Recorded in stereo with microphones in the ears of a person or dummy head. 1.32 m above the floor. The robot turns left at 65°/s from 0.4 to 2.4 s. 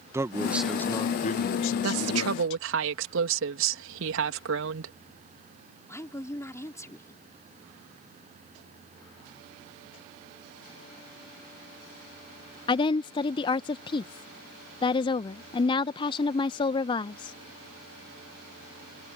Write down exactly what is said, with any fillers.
Douglas has not been here since That's the left. trouble with high explosives, he half groaned. Why will you not answer me? I then studied the arts of peace. That is over, and now the passion of my soul revives.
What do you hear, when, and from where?
0.1 s a man speaking: 165° right; by 2.6 s 65° left
1.8 s a woman speaking: 80° right; by 4.9 s 115° right
5.9 s a woman speaking: 15° left (ahead or behind)
12.7 s a woman speaking: 25° left (ahead or behind)